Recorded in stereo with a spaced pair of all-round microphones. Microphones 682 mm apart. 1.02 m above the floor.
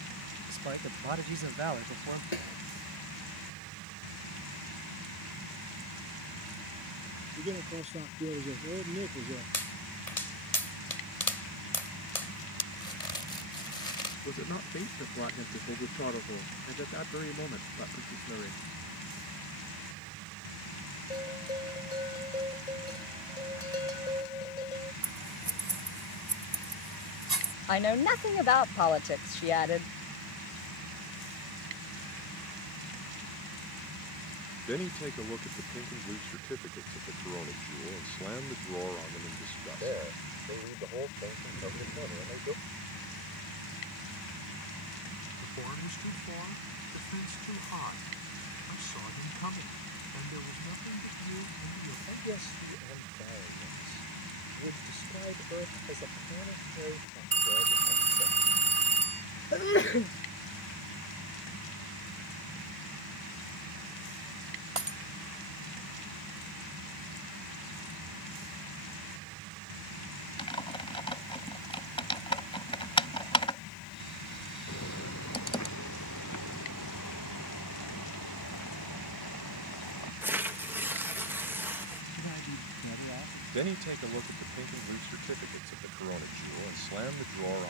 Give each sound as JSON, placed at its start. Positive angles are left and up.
{"t": 0.5, "sound": "a man speaking", "side_deg": -45}
{"t": 2.3, "sound": "a snare drum", "side_deg": 65}
{"t": 7.4, "sound": "a man speaking", "side_deg": -10}
{"t": 9.5, "sound": "a pop", "side_deg": 60}
{"t": 12.7, "sound": "a crack", "side_deg": 65}
{"t": 14.2, "sound": "a man speaking", "side_deg": 20}
{"t": 21.1, "sound": "a bell", "side_deg": 55}
{"t": 25.0, "sound": "scissors", "side_deg": -65}
{"t": 27.7, "sound": "a woman speaking", "side_deg": 55}
{"t": 34.7, "sound": "a man speaking", "side_deg": 0}
{"t": 39.8, "sound": "a man speaking", "side_deg": 65}
{"t": 41.5, "sound": "an explosion", "side_deg": 20}
{"t": 45.4, "sound": "a man speaking", "side_deg": 75}
{"t": 52.1, "sound": "a man speaking", "side_deg": 70}
{"t": 57.3, "sound": "a phone ringing", "side_deg": -45}
{"t": 59.5, "sound": "a sneeze", "side_deg": 20}
{"t": 64.8, "sound": "breaking glass", "side_deg": -50}
{"t": 70.4, "sound": "typing on a keyboard", "side_deg": 10}
{"t": 74.7, "sound": "footsteps", "side_deg": 20}
{"t": 80.2, "sound": "tearing paper", "side_deg": -5}
{"t": 82.2, "sound": "a man speaking", "side_deg": 35}
{"t": 83.5, "sound": "a man speaking", "side_deg": -50}